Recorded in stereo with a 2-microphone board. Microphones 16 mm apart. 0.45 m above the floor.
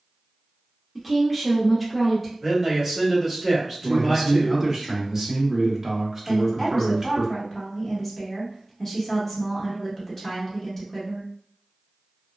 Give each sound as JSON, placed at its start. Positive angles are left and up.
{"t": 0.9, "sound": "a woman speaking", "side_deg": -10, "distance_m": 0.7}
{"t": 2.4, "sound": "a man speaking", "side_deg": -20, "distance_m": 1.1}
{"t": 3.8, "sound": "a man speaking", "side_deg": -25, "distance_m": 0.8}
{"t": 6.3, "sound": "a woman speaking", "side_deg": 15, "distance_m": 1.1}